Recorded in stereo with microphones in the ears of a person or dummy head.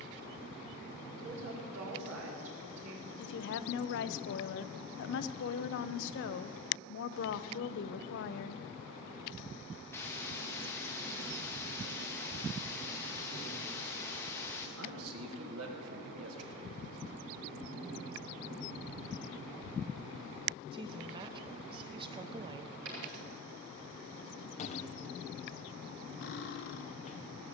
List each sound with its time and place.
1.2 s a woman speaking: 85° right, 4 m
3.2 s a woman speaking: 70° left (ahead or behind), 0.7 m
9.9 s a hiss: 20° left (ahead or behind), 1.5 m
14.8 s a man speaking: 85° right, 2 m
20.7 s a woman speaking: 30° right (ahead or behind), 0.8 m
22.9 s a dropped coin: 65° right (ahead or behind), 6.5 m
24.6 s a cupboard door: 40° left (ahead or behind), 1.3 m
26.2 s cutlery clinking: 60° left (ahead or behind), 1.3 m